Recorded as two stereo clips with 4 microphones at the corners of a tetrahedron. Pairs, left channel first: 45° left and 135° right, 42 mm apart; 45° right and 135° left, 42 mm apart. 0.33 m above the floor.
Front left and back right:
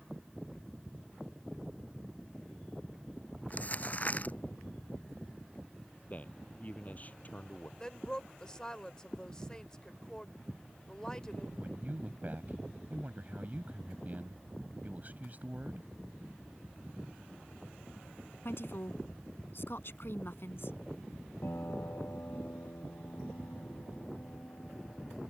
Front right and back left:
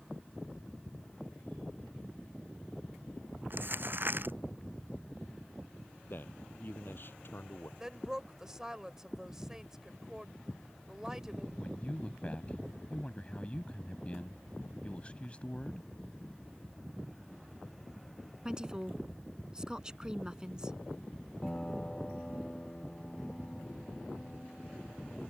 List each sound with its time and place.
3.5 s crumpling: 95° left
6.1 s a man speaking: 10° right
7.8 s a woman speaking: 85° left
11.6 s a man speaking: 100° right
18.4 s a woman speaking: 65° left
21.4 s a piano: 25° left